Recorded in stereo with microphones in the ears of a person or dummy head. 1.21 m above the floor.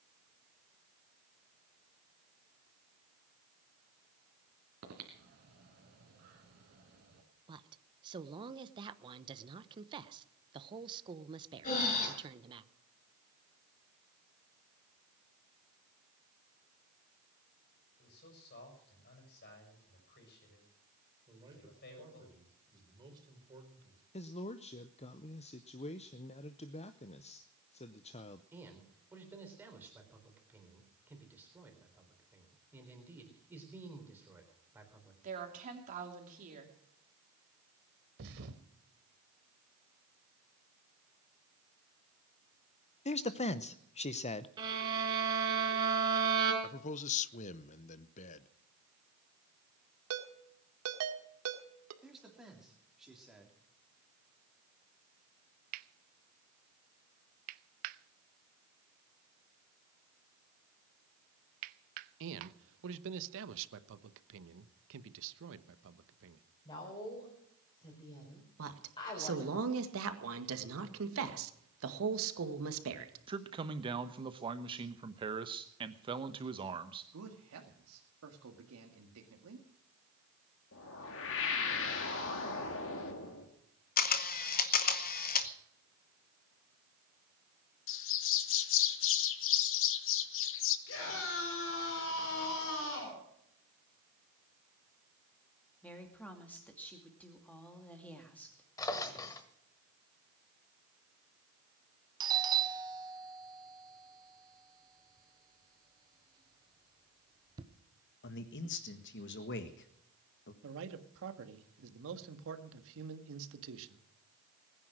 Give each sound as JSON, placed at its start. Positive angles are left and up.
{"t": 4.8, "sound": "breathing", "side_deg": -55, "distance_m": 2.5}
{"t": 7.5, "sound": "a woman speaking", "side_deg": -25, "distance_m": 0.8}
{"t": 11.6, "sound": "breathing", "side_deg": 40, "distance_m": 8.0}
{"t": 18.0, "sound": "a man speaking", "side_deg": 55, "distance_m": 7.0}
{"t": 21.3, "sound": "a man speaking", "side_deg": -25, "distance_m": 5.0}
{"t": 24.1, "sound": "a man speaking", "side_deg": 30, "distance_m": 0.6}
{"t": 28.5, "sound": "a man speaking", "side_deg": -10, "distance_m": 4.0}
{"t": 35.2, "sound": "a woman speaking", "side_deg": -40, "distance_m": 3.0}
{"t": 38.2, "sound": "a thud", "side_deg": -55, "distance_m": 1.6}
{"t": 43.0, "sound": "a man speaking", "side_deg": 30, "distance_m": 0.8}
{"t": 44.6, "sound": "a violin", "side_deg": -25, "distance_m": 3.5}
{"t": 46.6, "sound": "a man speaking", "side_deg": 35, "distance_m": 0.8}
{"t": 50.1, "sound": "a ringtone", "side_deg": -80, "distance_m": 2.0}
{"t": 52.0, "sound": "a man speaking", "side_deg": -5, "distance_m": 3.5}
{"t": 55.7, "sound": "cutlery clinking", "side_deg": -45, "distance_m": 0.5}
{"t": 62.2, "sound": "a man speaking", "side_deg": -70, "distance_m": 1.1}
{"t": 66.7, "sound": "a woman speaking", "side_deg": 30, "distance_m": 4.5}
{"t": 68.6, "sound": "a woman speaking", "side_deg": -75, "distance_m": 1.9}
{"t": 73.3, "sound": "a man speaking", "side_deg": -25, "distance_m": 1.1}
{"t": 77.1, "sound": "a man speaking", "side_deg": -85, "distance_m": 2.0}
{"t": 80.7, "sound": "a whoosh", "side_deg": 70, "distance_m": 2.5}
{"t": 84.0, "sound": "a camera shutter", "side_deg": 45, "distance_m": 1.0}
{"t": 87.9, "sound": "a bird", "side_deg": 65, "distance_m": 1.3}
{"t": 90.9, "sound": "a scream", "side_deg": 70, "distance_m": 5.0}
{"t": 95.8, "sound": "a woman speaking", "side_deg": 5, "distance_m": 2.5}
{"t": 98.8, "sound": "a drawer", "side_deg": 20, "distance_m": 1.2}
{"t": 102.2, "sound": "a doorbell", "side_deg": -25, "distance_m": 1.1}
{"t": 108.2, "sound": "a man speaking", "side_deg": 55, "distance_m": 1.7}
{"t": 110.6, "sound": "a man speaking", "side_deg": -75, "distance_m": 1.6}